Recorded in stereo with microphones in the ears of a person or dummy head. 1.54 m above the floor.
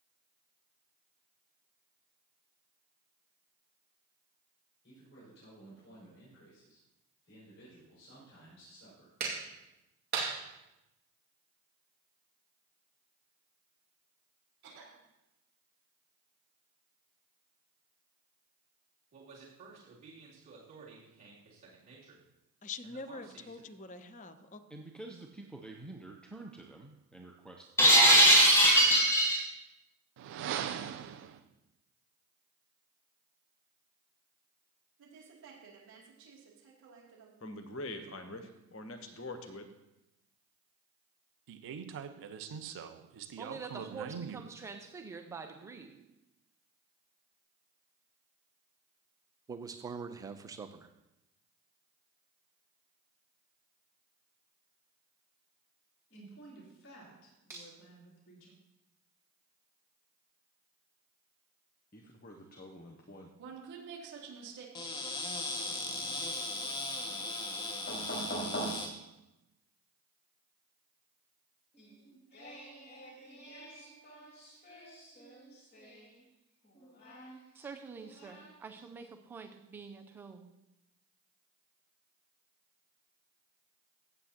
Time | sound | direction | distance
4.8 | a man speaking | 70° left (ahead or behind) | 5.5 m
9.2 | a clap | 55° right (ahead or behind) | 2.5 m
14.6 | a cough | 75° right (ahead or behind) | 4.5 m
19.1 | a man speaking | 45° right (ahead or behind) | 3 m
22.6 | a woman speaking | 45° left (ahead or behind) | 0.7 m
24.7 | a man speaking | 5° left (ahead or behind) | 0.7 m
27.8 | breaking glass | 15° left (ahead or behind) | 3 m
30.2 | a whoosh | 65° right (ahead or behind) | 0.6 m
35.0 | a woman speaking | 70° right (ahead or behind) | 2.5 m
37.4 | a man speaking | 65° left (ahead or behind) | 1.0 m
41.5 | a man speaking | 60° right (ahead or behind) | 0.9 m
43.4 | a woman speaking | 15° right (ahead or behind) | 0.9 m
49.5 | a man speaking | 20° right (ahead or behind) | 0.6 m
56.1 | a woman speaking | 80° left | 3.5 m
57.5 | a finger snap | 15° right (ahead or behind) | 1.8 m
61.9 | a man speaking | 50° left (ahead or behind) | 0.7 m
63.4 | a woman speaking | 65° right (ahead or behind) | 3 m
64.8 | a cupboard door | 20° left (ahead or behind) | 0.9 m
67.9 | knocking | 60° left (ahead or behind) | 4.5 m
71.7 | singing | 50° left (ahead or behind) | 2 m
77.5 | a woman speaking | 10° right (ahead or behind) | 0.6 m